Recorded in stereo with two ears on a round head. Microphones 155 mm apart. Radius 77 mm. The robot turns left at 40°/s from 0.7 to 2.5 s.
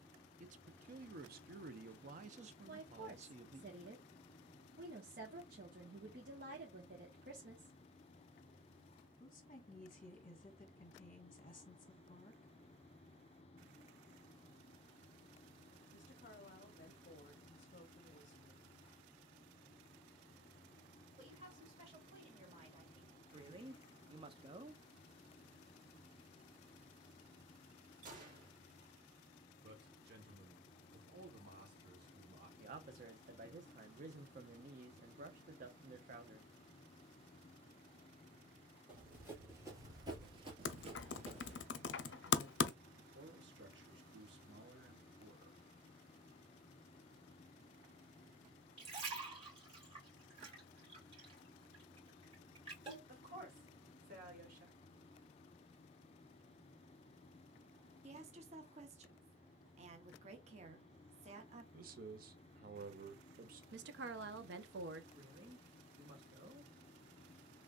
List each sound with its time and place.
0.4 s a man speaking: 60° right, 0.6 m; by 3.7 s 130° right, 0.6 m
2.7 s a woman speaking: 55° right (ahead or behind), 1.1 m
9.2 s a woman speaking: 35° left (ahead or behind), 0.8 m
15.9 s a woman speaking: 45° left (ahead or behind), 0.8 m
21.2 s a woman speaking: 35° right (ahead or behind), 3 m
23.3 s a man speaking: 30° right (ahead or behind), 0.6 m
28.0 s a gunshot: 50° right (ahead or behind), 1.5 m
29.6 s a man speaking: 65° right (ahead or behind), 1.5 m
32.6 s a man speaking: 45° right (ahead or behind), 0.5 m
38.9 s running footsteps: 10° right (ahead or behind), 2.5 m; by 41.6 s 40° right (ahead or behind), 2 m
40.6 s typing on a keyboard: 75° left (ahead or behind), 0.5 m
43.0 s a man speaking: 75° right (ahead or behind), 1.5 m
48.8 s a splash: 35° right (ahead or behind), 3 m
53.1 s a woman speaking: 55° right (ahead or behind), 2.5 m
58.0 s a woman speaking: 40° right (ahead or behind), 0.8 m
61.7 s a man speaking: 55° right (ahead or behind), 0.8 m
63.7 s a woman speaking: 70° right (ahead or behind), 0.7 m
65.1 s a man speaking: 60° right (ahead or behind), 1.8 m